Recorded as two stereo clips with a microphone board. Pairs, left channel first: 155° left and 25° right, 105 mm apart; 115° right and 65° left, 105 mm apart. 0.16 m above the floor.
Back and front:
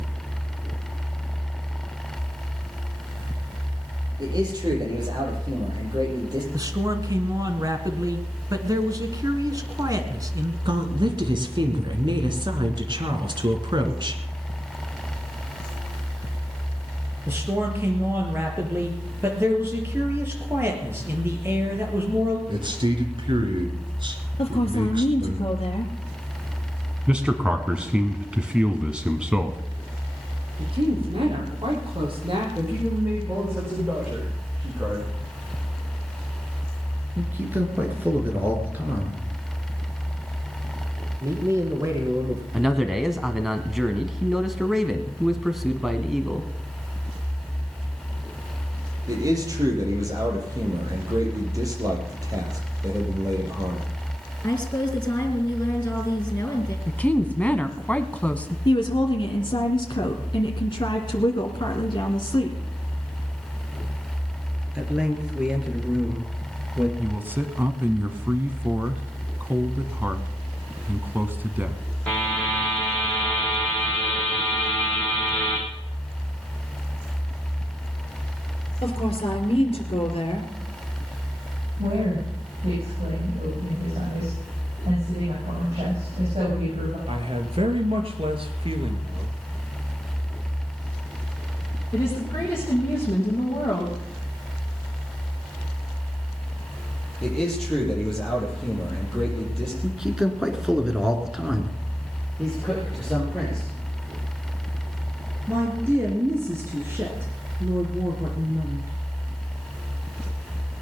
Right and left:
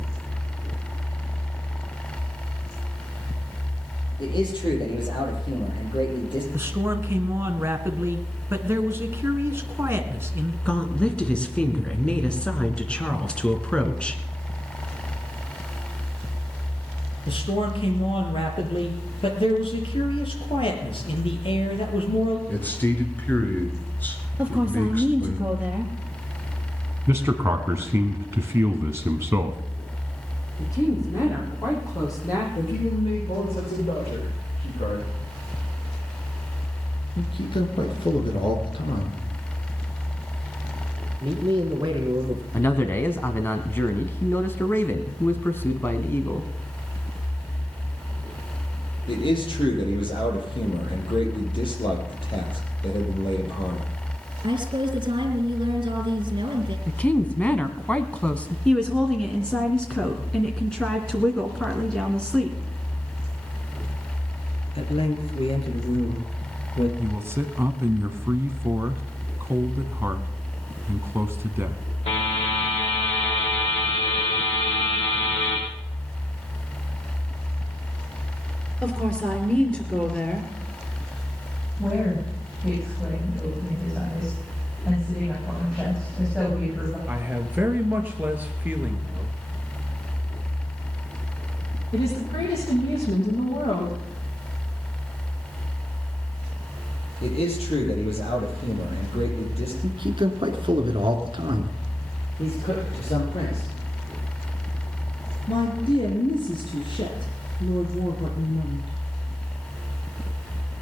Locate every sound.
4.2 s a man speaking: 75° right, 5 m
6.5 s a man speaking: 10° left, 1.8 m
10.7 s a woman speaking: 35° right, 1.9 m
17.3 s a man speaking: 90° right, 4 m
22.5 s a man speaking: 45° right, 2.5 m
24.4 s a woman speaking: 145° left, 2.5 m
27.1 s a man speaking: 50° left, 1.1 m
30.6 s a woman speaking: 55° right, 6 m
32.5 s a man speaking: 90° right, 7.5 m
37.2 s a man speaking: 90° right, 3 m
41.2 s a man speaking: 25° left, 1.7 m
42.5 s a man speaking: 105° right, 1.1 m
49.1 s a man speaking: 80° right, 4 m
54.4 s a woman speaking: 90° left, 3 m
56.9 s a woman speaking: 160° right, 1.1 m
58.6 s a woman speaking: 170° left, 1.9 m
64.8 s a man speaking: 105° right, 3.5 m
67.0 s a man speaking: 30° left, 1.4 m
72.1 s a buzzer: 125° right, 5.5 m
78.8 s a woman speaking: 170° left, 3 m
81.8 s a woman speaking: 30° right, 9 m
87.1 s a man speaking: 5° right, 2.5 m
91.9 s a woman speaking: 140° right, 6 m
97.2 s a man speaking: 115° right, 6 m
99.8 s a man speaking: 60° left, 2 m
102.4 s a man speaking: 110° right, 5.5 m
105.5 s a woman speaking: 85° right, 3 m